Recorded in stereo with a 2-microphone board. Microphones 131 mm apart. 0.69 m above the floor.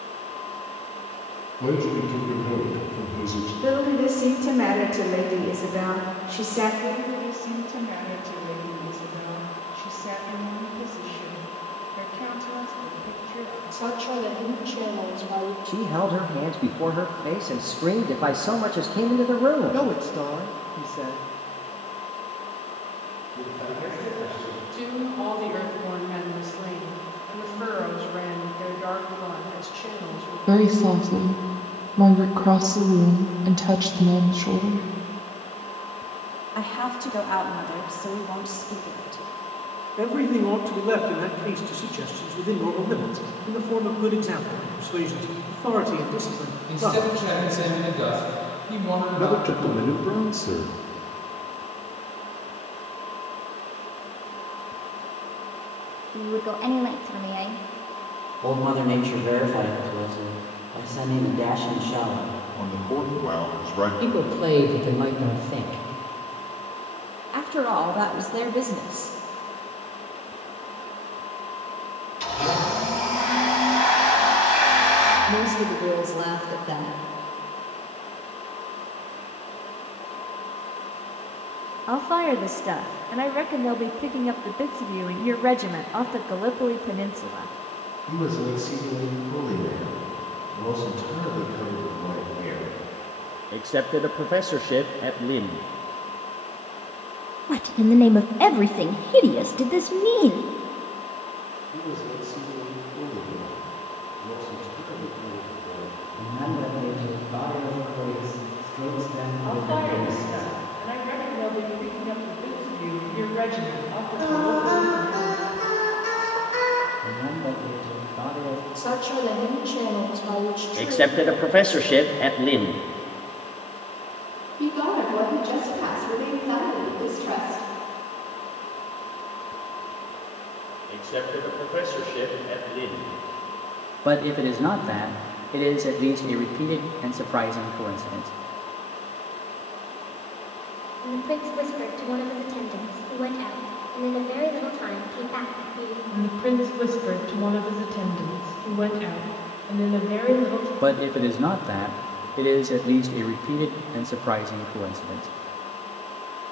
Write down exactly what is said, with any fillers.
Why did you keep your note from Hazer's? Little did it seem to matter to Lady Isabel. She sat. Little did it seem to matter to Lady Isabel. She sat in one position, her countenance the picture of such are the hidden channels by which. She held her hands before her face and screamed if I so much as came into the room. Go it, Star, he said. Soon all the earthborn men were slain, and the furrows ran with their dark blood as channels. Very softly, Margaret crossed the room and touched the man's shoulder. I have to go out, Mother, so we won't speak of it. Everything ought to be left in that case to suggestions within normal limits, in the form of good example and persuasions, authority and discipline. Instead of chatting Sam in the dusk, he wandered about. Another gentleman in bronze, sir. You would go any length for me, eh? Old Mother Nature verified it to us by sending a dashing shower. On the court, well, was right. People played that they might not think. After all, that was their business. Most of the girls laughed at that. I'll fire this stuff, and I reckon they'll be picking up the bits of you in your regiment off the Gallipoli Peninsula. He was an exceedingly holy man, almost entirely covered with white hair. Accepted a professorship at Lynn. What in the name of everything hideous did this mean? He was an exceedingly holy man, almost entirely covered with white hair. A man that gives a fire of praise, strokes them. I'll fire this stuff, and I reckon they'll be picking up the bits of you in your regiment off the Gallipoli Peninsula. Such are the hidden channels by which. Accepted a professorship at Lynn. Be God, what had just passed with anxiety and distrust. Accepted a professorship at Lynn. But if it is not that, it is at least a repeated and surprising coincidence. And the prince whispered to one of his attendants, who went out, and in a very little time came back repeating. And the prince whispered to one of his attendants, who went out, and in a very little time. But if it is not that, it is at least a repeated and surprising coincidence.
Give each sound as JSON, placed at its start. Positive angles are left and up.
{"t": 1.6, "sound": "a man speaking", "side_deg": 40, "distance_m": 5.5}
{"t": 3.6, "sound": "a woman speaking", "side_deg": -25, "distance_m": 2.5}
{"t": 6.8, "sound": "a woman speaking", "side_deg": -75, "distance_m": 3.0}
{"t": 13.7, "sound": "a woman speaking", "side_deg": -55, "distance_m": 2.5}
{"t": 15.7, "sound": "a man speaking", "side_deg": -30, "distance_m": 0.9}
{"t": 19.7, "sound": "a man speaking", "side_deg": 10, "distance_m": 0.9}
{"t": 23.4, "sound": "a man speaking", "side_deg": 65, "distance_m": 6.0}
{"t": 24.7, "sound": "a woman speaking", "side_deg": 0, "distance_m": 4.0}
{"t": 30.5, "sound": "a woman speaking", "side_deg": -30, "distance_m": 1.0}
{"t": 36.5, "sound": "a woman speaking", "side_deg": 40, "distance_m": 1.6}
{"t": 40.0, "sound": "a man speaking", "side_deg": -20, "distance_m": 2.0}
{"t": 46.7, "sound": "a man speaking", "side_deg": -45, "distance_m": 6.5}
{"t": 49.2, "sound": "a man speaking", "side_deg": 20, "distance_m": 1.5}
{"t": 56.1, "sound": "a woman speaking", "side_deg": -20, "distance_m": 0.8}
{"t": 58.4, "sound": "a man speaking", "side_deg": -70, "distance_m": 2.5}
{"t": 62.6, "sound": "a man speaking", "side_deg": 40, "distance_m": 4.0}
{"t": 64.0, "sound": "a man speaking", "side_deg": -45, "distance_m": 2.0}
{"t": 67.3, "sound": "a woman speaking", "side_deg": -40, "distance_m": 1.2}
{"t": 72.2, "sound": "a blender", "side_deg": 75, "distance_m": 6.5}
{"t": 75.3, "sound": "a woman speaking", "side_deg": -60, "distance_m": 2.5}
{"t": 81.9, "sound": "a woman speaking", "side_deg": -20, "distance_m": 0.8}
{"t": 88.1, "sound": "a man speaking", "side_deg": 75, "distance_m": 6.0}
{"t": 93.5, "sound": "a man speaking", "side_deg": -30, "distance_m": 0.5}
{"t": 97.5, "sound": "a woman speaking", "side_deg": 15, "distance_m": 0.6}
{"t": 101.7, "sound": "a man speaking", "side_deg": 55, "distance_m": 7.0}
{"t": 106.2, "sound": "a man speaking", "side_deg": -25, "distance_m": 8.0}
{"t": 109.4, "sound": "a woman speaking", "side_deg": 75, "distance_m": 7.5}
{"t": 114.2, "sound": "singing", "side_deg": -65, "distance_m": 2.5}
{"t": 117.0, "sound": "a man speaking", "side_deg": -20, "distance_m": 3.5}
{"t": 118.8, "sound": "a woman speaking", "side_deg": 40, "distance_m": 3.5}
{"t": 120.8, "sound": "a man speaking", "side_deg": 10, "distance_m": 1.1}
{"t": 124.6, "sound": "a woman speaking", "side_deg": -40, "distance_m": 6.5}
{"t": 130.9, "sound": "a man speaking", "side_deg": 75, "distance_m": 3.5}
{"t": 134.1, "sound": "a man speaking", "side_deg": -20, "distance_m": 1.1}
{"t": 141.0, "sound": "a woman speaking", "side_deg": 30, "distance_m": 2.5}
{"t": 146.1, "sound": "a woman speaking", "side_deg": 10, "distance_m": 3.0}
{"t": 150.8, "sound": "a man speaking", "side_deg": -25, "distance_m": 0.8}